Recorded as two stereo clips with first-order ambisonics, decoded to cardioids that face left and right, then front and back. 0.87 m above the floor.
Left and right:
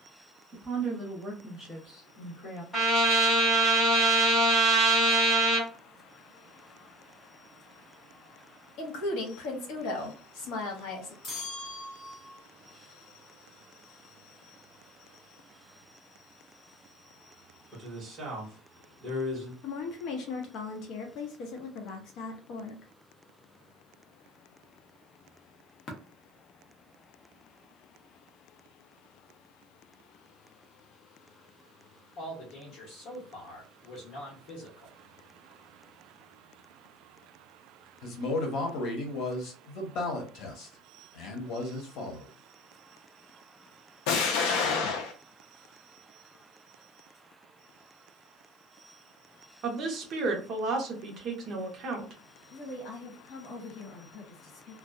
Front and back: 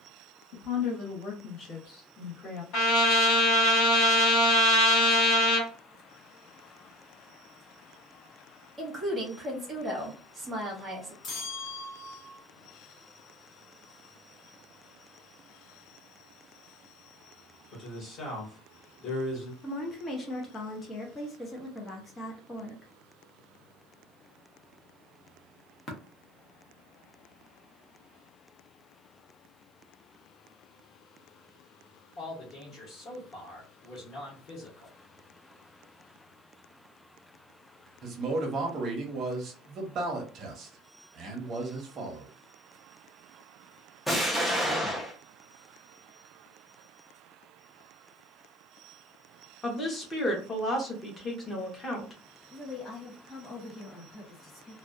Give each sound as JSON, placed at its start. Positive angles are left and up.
{"t": 0.5, "sound": "a woman speaking", "azimuth_deg": -30, "distance_m": 1.3}
{"t": 2.7, "sound": "a trumpet", "azimuth_deg": 15, "distance_m": 1.4}
{"t": 8.8, "sound": "a woman speaking", "azimuth_deg": 100, "distance_m": 0.9}
{"t": 11.2, "sound": "a bell", "azimuth_deg": 35, "distance_m": 1.2}
{"t": 17.7, "sound": "a man speaking", "azimuth_deg": -30, "distance_m": 1.2}
{"t": 19.6, "sound": "a woman speaking", "azimuth_deg": 70, "distance_m": 0.6}
{"t": 25.9, "sound": "tapping", "azimuth_deg": 50, "distance_m": 0.7}
{"t": 32.2, "sound": "a man speaking", "azimuth_deg": 55, "distance_m": 1.1}
{"t": 38.0, "sound": "a man speaking", "azimuth_deg": 125, "distance_m": 0.8}
{"t": 44.1, "sound": "an explosion", "azimuth_deg": 85, "distance_m": 0.5}
{"t": 49.6, "sound": "a woman speaking", "azimuth_deg": -60, "distance_m": 0.7}
{"t": 52.5, "sound": "a woman speaking", "azimuth_deg": 70, "distance_m": 1.5}